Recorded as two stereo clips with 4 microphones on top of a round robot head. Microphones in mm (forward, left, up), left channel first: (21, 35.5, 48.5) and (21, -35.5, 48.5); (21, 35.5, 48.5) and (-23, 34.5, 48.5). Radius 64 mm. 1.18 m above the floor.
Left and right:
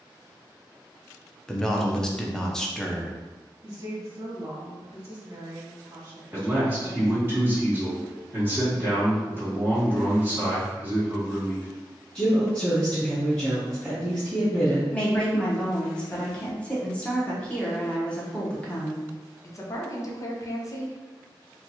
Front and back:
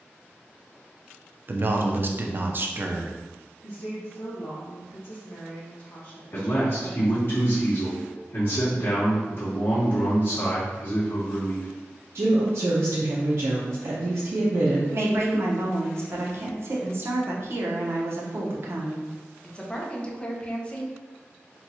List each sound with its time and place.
1.5 s a man speaking: 170° left, 0.6 m
3.6 s a woman speaking: 35° right, 1.8 m
6.3 s a man speaking: 30° right, 2.0 m
12.2 s a woman speaking: 170° left, 0.6 m
14.9 s a woman speaking: 165° left, 0.9 m
19.4 s a woman speaking: 60° left, 0.7 m